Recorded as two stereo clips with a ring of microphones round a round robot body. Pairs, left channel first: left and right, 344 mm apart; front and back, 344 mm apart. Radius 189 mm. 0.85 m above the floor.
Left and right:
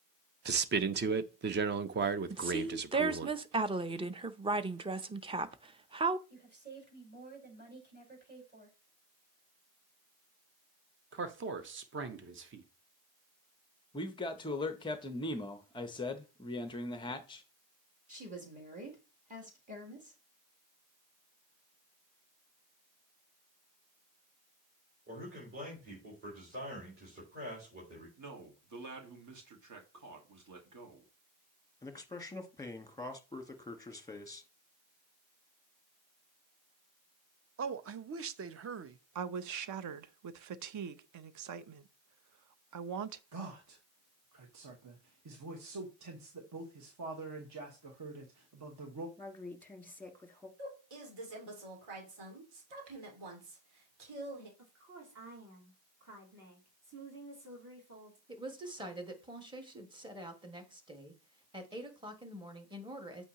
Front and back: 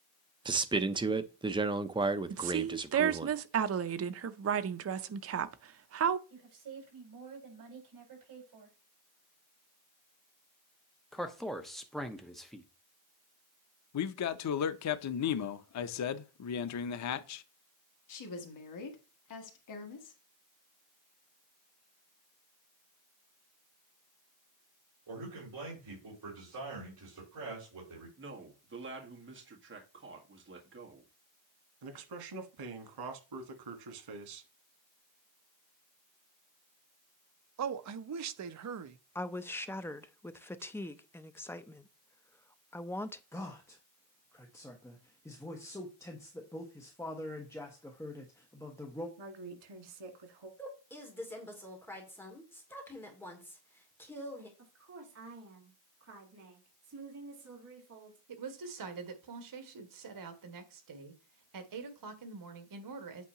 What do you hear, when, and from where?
0.5 s a man speaking: 115° right, 0.6 m
2.3 s a woman speaking: 160° right, 0.6 m
6.3 s a woman speaking: 150° right, 5 m
11.1 s a man speaking: 90° right, 0.8 m
13.9 s a man speaking: 15° left, 0.5 m
18.1 s a woman speaking: 20° right, 1.7 m
25.1 s a man speaking: 145° right, 4 m
28.2 s a man speaking: 125° right, 1.6 m
31.8 s a man speaking: 170° left, 1.4 m
37.6 s a man speaking: 140° right, 0.7 m
39.1 s a woman speaking: 80° right, 0.6 m
43.3 s a man speaking: 80° right, 1.3 m
49.2 s a woman speaking: 175° left, 1.7 m
50.6 s a woman speaking: 85° right, 2 m
54.6 s a woman speaking: 135° right, 2.5 m
58.3 s a woman speaking: 165° right, 1.5 m